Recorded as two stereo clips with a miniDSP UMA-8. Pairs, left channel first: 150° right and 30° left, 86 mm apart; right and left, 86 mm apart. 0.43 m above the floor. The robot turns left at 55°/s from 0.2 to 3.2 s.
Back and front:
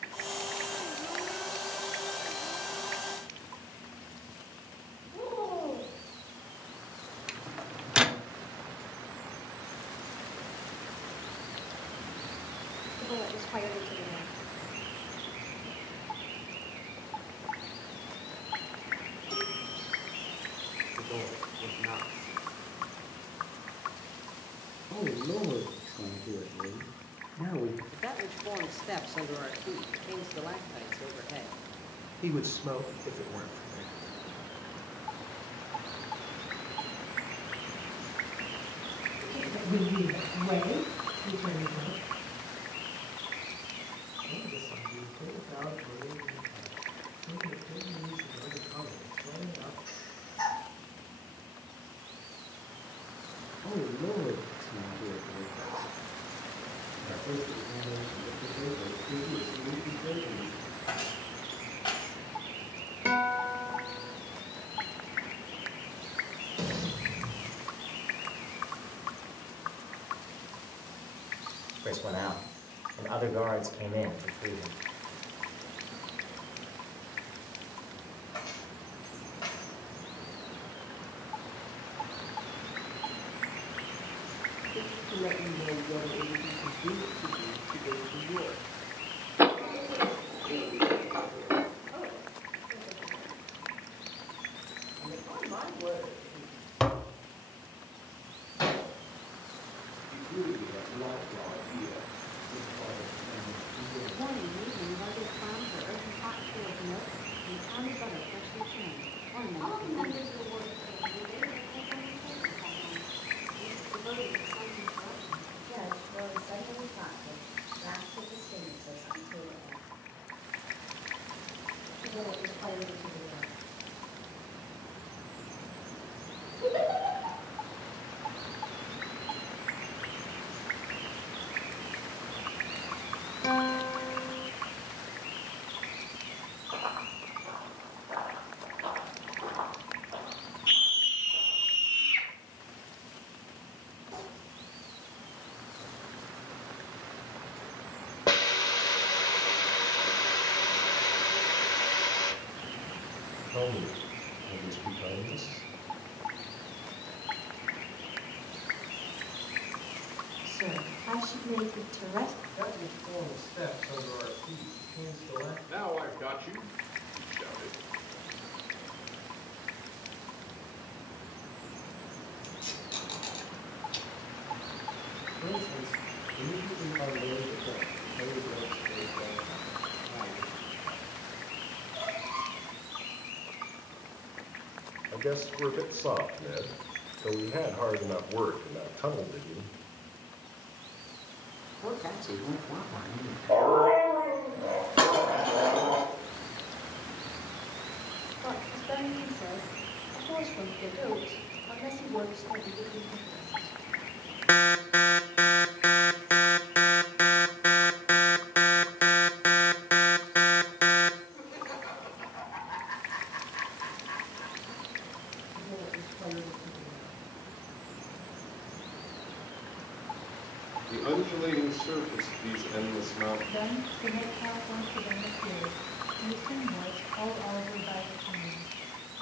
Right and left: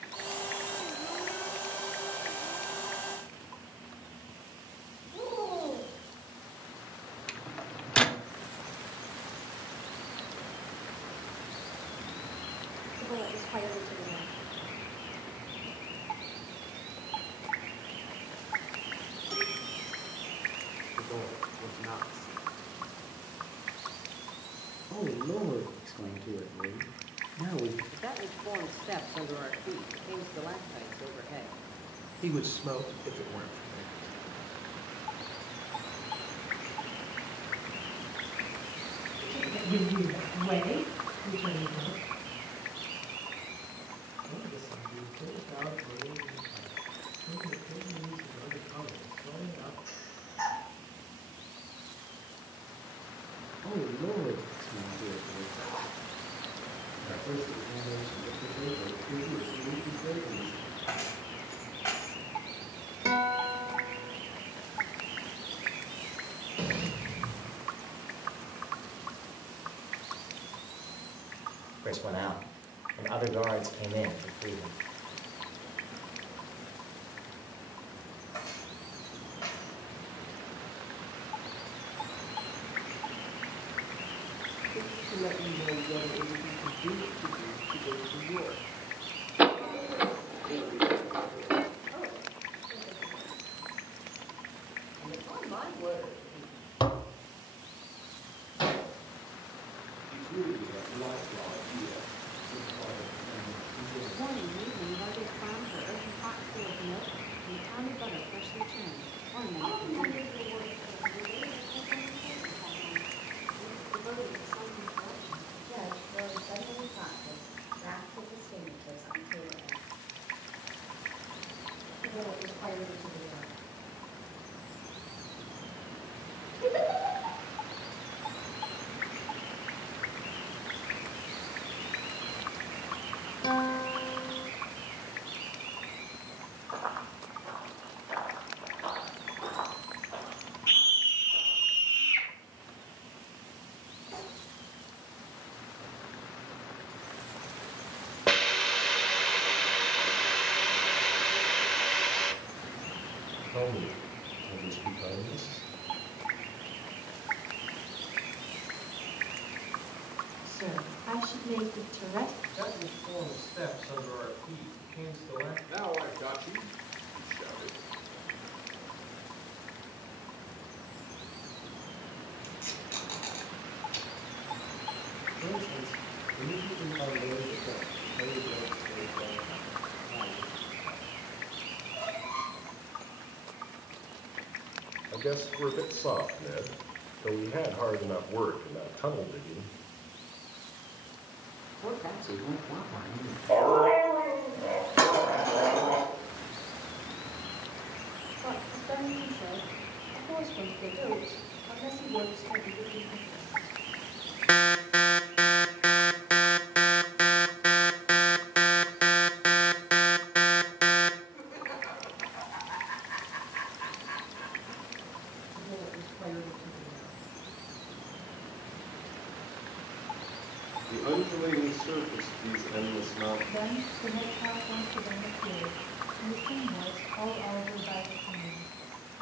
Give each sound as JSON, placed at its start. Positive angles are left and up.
{"t": 5.1, "sound": "a woman speaking", "azimuth_deg": -145, "distance_m": 2.0}
{"t": 7.3, "sound": "a microwave", "azimuth_deg": -35, "distance_m": 0.5}
{"t": 13.0, "sound": "a woman speaking", "azimuth_deg": 135, "distance_m": 1.0}
{"t": 19.3, "sound": "a bell", "azimuth_deg": -175, "distance_m": 1.4}
{"t": 20.9, "sound": "a man speaking", "azimuth_deg": 0, "distance_m": 1.4}
{"t": 24.9, "sound": "a man speaking", "azimuth_deg": -160, "distance_m": 0.7}
{"t": 27.9, "sound": "a man speaking", "azimuth_deg": 115, "distance_m": 0.7}
{"t": 32.2, "sound": "a man speaking", "azimuth_deg": 50, "distance_m": 0.8}
{"t": 39.2, "sound": "a woman speaking", "azimuth_deg": -5, "distance_m": 3.0}
{"t": 44.3, "sound": "a man speaking", "azimuth_deg": 55, "distance_m": 2.0}
{"t": 49.9, "sound": "breathing", "azimuth_deg": -140, "distance_m": 2.5}
{"t": 53.6, "sound": "a man speaking", "azimuth_deg": -160, "distance_m": 0.8}
{"t": 55.5, "sound": "a zipper", "azimuth_deg": -15, "distance_m": 0.9}
{"t": 57.0, "sound": "a man speaking", "azimuth_deg": 0, "distance_m": 5.0}
{"t": 60.9, "sound": "keys jangling", "azimuth_deg": -140, "distance_m": 1.5}
{"t": 63.0, "sound": "a guitar", "azimuth_deg": 75, "distance_m": 1.1}
{"t": 66.6, "sound": "an explosion", "azimuth_deg": 25, "distance_m": 1.4}
{"t": 71.8, "sound": "a man speaking", "azimuth_deg": 65, "distance_m": 1.4}
{"t": 78.3, "sound": "keys jangling", "azimuth_deg": -130, "distance_m": 1.5}
{"t": 84.8, "sound": "a woman speaking", "azimuth_deg": -145, "distance_m": 0.8}
{"t": 89.4, "sound": "a door slam", "azimuth_deg": 35, "distance_m": 0.5}
{"t": 91.9, "sound": "a woman speaking", "azimuth_deg": 40, "distance_m": 1.3}
{"t": 95.0, "sound": "a woman speaking", "azimuth_deg": -5, "distance_m": 2.0}
{"t": 96.8, "sound": "tapping", "azimuth_deg": -65, "distance_m": 0.6}
{"t": 98.6, "sound": "hammering", "azimuth_deg": -115, "distance_m": 2.5}
{"t": 100.1, "sound": "a man speaking", "azimuth_deg": 5, "distance_m": 3.5}
{"t": 104.2, "sound": "a woman speaking", "azimuth_deg": 10, "distance_m": 1.0}
{"t": 109.6, "sound": "a woman speaking", "azimuth_deg": 120, "distance_m": 1.7}
{"t": 115.6, "sound": "a woman speaking", "azimuth_deg": 20, "distance_m": 1.6}
{"t": 122.0, "sound": "a woman speaking", "azimuth_deg": -5, "distance_m": 4.0}
{"t": 126.6, "sound": "a giggle", "azimuth_deg": 25, "distance_m": 3.0}
{"t": 133.4, "sound": "a guitar", "azimuth_deg": -110, "distance_m": 0.5}
{"t": 136.7, "sound": "running footsteps", "azimuth_deg": 20, "distance_m": 1.4}
{"t": 140.7, "sound": "a scream", "azimuth_deg": -145, "distance_m": 3.0}
{"t": 144.1, "sound": "cutlery clinking", "azimuth_deg": -10, "distance_m": 4.5}
{"t": 148.3, "sound": "a hiss", "azimuth_deg": -170, "distance_m": 0.9}
{"t": 153.5, "sound": "a man speaking", "azimuth_deg": 55, "distance_m": 1.8}
{"t": 160.4, "sound": "a woman speaking", "azimuth_deg": 45, "distance_m": 1.3}
{"t": 162.4, "sound": "a man speaking", "azimuth_deg": -170, "distance_m": 3.5}
{"t": 165.7, "sound": "a man speaking", "azimuth_deg": 85, "distance_m": 1.1}
{"t": 172.4, "sound": "tape being pulled", "azimuth_deg": -150, "distance_m": 1.9}
{"t": 175.4, "sound": "a man speaking", "azimuth_deg": -130, "distance_m": 1.9}
{"t": 181.9, "sound": "a squeak", "azimuth_deg": -30, "distance_m": 1.1}
{"t": 185.1, "sound": "a man speaking", "azimuth_deg": -30, "distance_m": 1.2}
{"t": 191.8, "sound": "a man speaking", "azimuth_deg": -70, "distance_m": 1.4}
{"t": 193.5, "sound": "a dog barking", "azimuth_deg": 0, "distance_m": 5.5}
{"t": 195.0, "sound": "breaking glass", "azimuth_deg": 30, "distance_m": 4.5}
{"t": 198.4, "sound": "a woman speaking", "azimuth_deg": 120, "distance_m": 1.4}
{"t": 204.5, "sound": "an alarm", "azimuth_deg": -135, "distance_m": 0.6}
{"t": 211.3, "sound": "laughter", "azimuth_deg": -140, "distance_m": 1.9}
{"t": 215.5, "sound": "a woman speaking", "azimuth_deg": 0, "distance_m": 4.0}
{"t": 220.9, "sound": "a man speaking", "azimuth_deg": 125, "distance_m": 1.2}
{"t": 223.5, "sound": "a woman speaking", "azimuth_deg": -125, "distance_m": 2.0}